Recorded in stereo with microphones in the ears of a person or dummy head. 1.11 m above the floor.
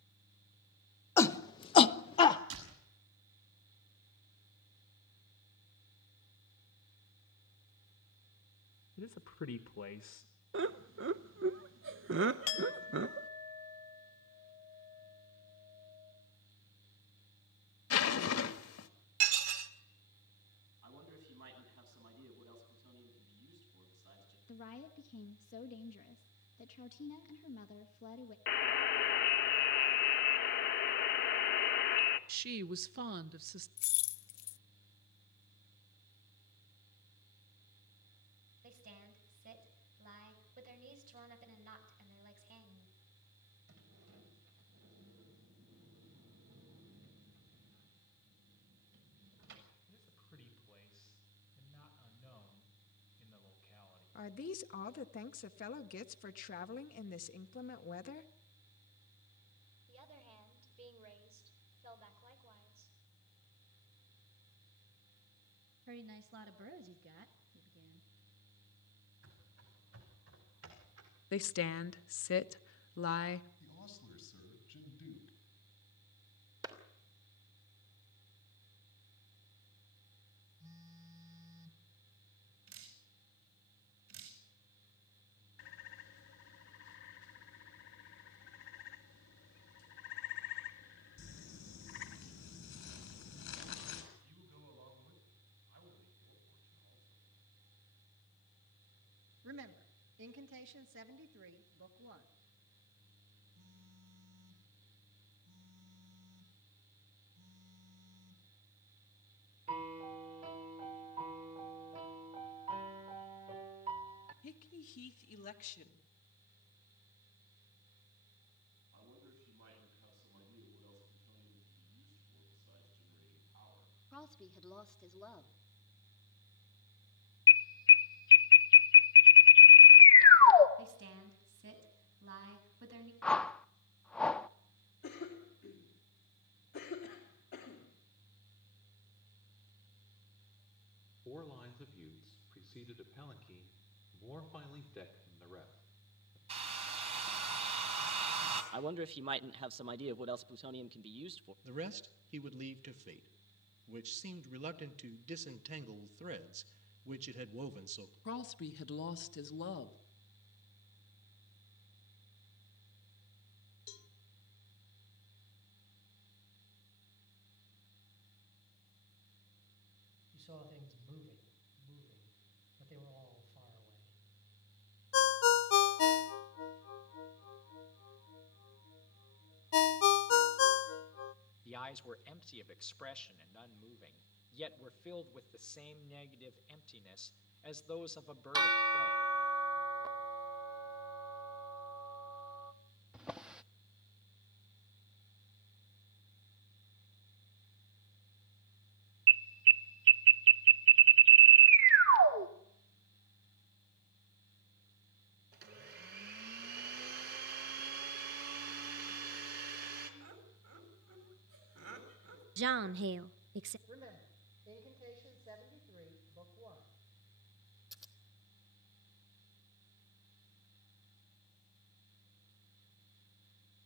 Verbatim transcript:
It is a pretty place. The riot became so dangerous that Troutina and her mother fled away. She was fond of sister. They stand, sit, lie, with their knees drawn up in a knot and their legs hanging. It is a pretty place, and not unknown in the locality. Are these all the thanks a fellow gets for traveling in this inclement weather? The other hand, being raised, fell back likewise. Pretty nice lot of burros you've got, he began. They stand, sit, lie. The ostler, sir, Jim Duke. Remember, Incantation seventy-three, Book one. Hickney Heath election. I wonder if you might have some idea what else plutonium could be used for besides generating power. Crosby had lost his love. They stand, sit, lie, with their knees. Four lines of utes preceded a palanquin more finely decked than the rest. I wonder if he mightn't have some idea of what else plutonium can be used for. The rest he would leave to fate, which seemed reluctant to disentangle threads which it had woven so. Crosby had lost his love. Saw things moving, moving, but they were all far away. The eyes were empty of expression and unmoving, yet were filled with the same negative emptiness as those of a bird of prey. John Hale, except. Remember, Incantation seventy-three, Book one.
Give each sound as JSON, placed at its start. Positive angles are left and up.
{"t": 1.2, "sound": "a shout", "side_deg": 15, "distance_m": 1.3}
{"t": 2.5, "sound": "a door slam", "side_deg": -80, "distance_m": 6.5}
{"t": 9.0, "sound": "a man speaking", "side_deg": 60, "distance_m": 1.1}
{"t": 10.5, "sound": "laughter", "side_deg": -60, "distance_m": 0.6}
{"t": 12.5, "sound": "a clink", "side_deg": 70, "distance_m": 1.0}
{"t": 17.9, "sound": "a zipper", "side_deg": 80, "distance_m": 1.9}
{"t": 19.2, "sound": "dishes clattering", "side_deg": -80, "distance_m": 2.0}
{"t": 20.8, "sound": "a man speaking", "side_deg": -65, "distance_m": 9.5}
{"t": 24.5, "sound": "a woman speaking", "side_deg": 45, "distance_m": 1.9}
{"t": 28.5, "sound": "a buzzer", "side_deg": 60, "distance_m": 1.2}
{"t": 32.3, "sound": "a woman speaking", "side_deg": -50, "distance_m": 0.9}
{"t": 33.8, "sound": "keys jangling", "side_deg": 70, "distance_m": 0.6}
{"t": 38.6, "sound": "a woman speaking", "side_deg": -50, "distance_m": 6.5}
{"t": 43.7, "sound": "a sliding door", "side_deg": -65, "distance_m": 6.5}
{"t": 49.9, "sound": "a man speaking", "side_deg": 5, "distance_m": 5.0}
{"t": 54.1, "sound": "a woman speaking", "side_deg": 45, "distance_m": 0.9}
{"t": 59.9, "sound": "a woman speaking", "side_deg": -35, "distance_m": 4.5}
{"t": 65.9, "sound": "a woman speaking", "side_deg": -55, "distance_m": 1.7}
{"t": 69.2, "sound": "running footsteps", "side_deg": -75, "distance_m": 9.0}
{"t": 71.3, "sound": "a woman speaking", "side_deg": 70, "distance_m": 1.0}
{"t": 73.6, "sound": "a man speaking", "side_deg": 75, "distance_m": 6.0}
{"t": 76.6, "sound": "a clap", "side_deg": -20, "distance_m": 3.0}
{"t": 80.6, "sound": "a phone buzzing", "side_deg": -20, "distance_m": 1.9}
{"t": 82.7, "sound": "dripping", "side_deg": -75, "distance_m": 5.5}
{"t": 85.6, "sound": "a bird", "side_deg": 70, "distance_m": 1.9}
{"t": 91.2, "sound": "crumpling", "side_deg": 75, "distance_m": 9.0}
{"t": 94.1, "sound": "a man speaking", "side_deg": -85, "distance_m": 8.0}
{"t": 99.4, "sound": "a woman speaking", "side_deg": -70, "distance_m": 2.5}
{"t": 103.5, "sound": "a phone buzzing", "side_deg": -75, "distance_m": 4.5}
{"t": 109.7, "sound": "a piano", "side_deg": -35, "distance_m": 1.5}
{"t": 114.4, "sound": "a woman speaking", "side_deg": 45, "distance_m": 2.5}
{"t": 118.9, "sound": "a man speaking", "side_deg": -75, "distance_m": 9.0}
{"t": 124.1, "sound": "a woman speaking", "side_deg": 10, "distance_m": 1.7}
{"t": 127.5, "sound": "an alarm", "side_deg": 25, "distance_m": 1.3}
{"t": 130.8, "sound": "a woman speaking", "side_deg": -70, "distance_m": 7.5}
{"t": 133.2, "sound": "a whoosh", "side_deg": 0, "distance_m": 0.5}
{"t": 135.0, "sound": "a cough", "side_deg": 60, "distance_m": 3.5}
{"t": 141.2, "sound": "a man speaking", "side_deg": 10, "distance_m": 3.0}
{"t": 146.5, "sound": "a hair dryer", "side_deg": -35, "distance_m": 4.0}
{"t": 148.7, "sound": "a man speaking", "side_deg": -30, "distance_m": 0.7}
{"t": 151.6, "sound": "a man speaking", "side_deg": -40, "distance_m": 1.3}
{"t": 158.2, "sound": "a woman speaking", "side_deg": 60, "distance_m": 1.4}
{"t": 163.9, "sound": "a cowbell", "side_deg": 80, "distance_m": 2.5}
{"t": 170.3, "sound": "a man speaking", "side_deg": -35, "distance_m": 6.5}
{"t": 175.1, "sound": "a ringtone", "side_deg": 55, "distance_m": 0.5}
{"t": 181.7, "sound": "a man speaking", "side_deg": 10, "distance_m": 1.3}
{"t": 188.5, "sound": "a bell", "side_deg": -25, "distance_m": 0.9}
{"t": 193.1, "sound": "a drawer", "side_deg": -5, "distance_m": 0.6}
{"t": 199.3, "sound": "an alarm", "side_deg": -70, "distance_m": 1.6}
{"t": 205.5, "sound": "a blender", "side_deg": -55, "distance_m": 4.0}
{"t": 210.2, "sound": "laughter", "side_deg": -85, "distance_m": 7.5}
{"t": 212.6, "sound": "a woman speaking", "side_deg": -65, "distance_m": 0.7}
{"t": 213.9, "sound": "a woman speaking", "side_deg": -25, "distance_m": 4.0}
{"t": 217.9, "sound": "scissors", "side_deg": 0, "distance_m": 1.3}